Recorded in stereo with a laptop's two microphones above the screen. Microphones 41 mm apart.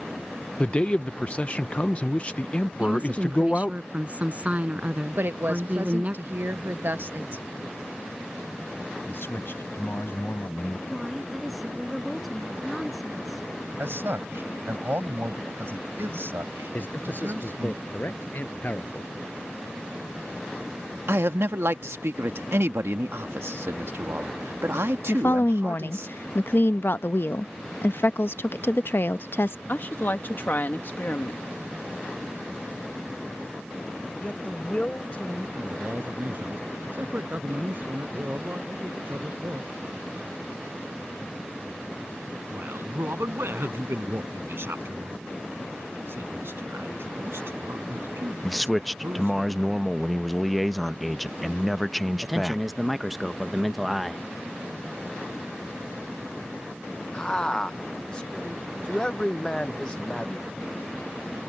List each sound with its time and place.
0.6 s a man speaking: 30° left (ahead or behind)
2.8 s a woman speaking: 35° right (ahead or behind)
5.2 s a woman speaking: 60° right (ahead or behind)
9.1 s a man speaking: 65° left (ahead or behind)
10.9 s a woman speaking: 5° right (ahead or behind)
13.8 s a man speaking: 65° right (ahead or behind)
16.7 s a man speaking: 45° left (ahead or behind)
21.1 s a man speaking: 75° right (ahead or behind)
25.1 s a woman speaking: 60° left (ahead or behind)
29.7 s a woman speaking: 50° left (ahead or behind)
34.2 s a woman speaking: 30° left (ahead or behind)
35.6 s a man speaking: 50° right (ahead or behind)
42.5 s a man speaking: 70° right (ahead or behind)
48.4 s a man speaking: centre (ahead or behind)
52.2 s a man speaking: centre (ahead or behind)
57.1 s a man speaking: 20° left (ahead or behind)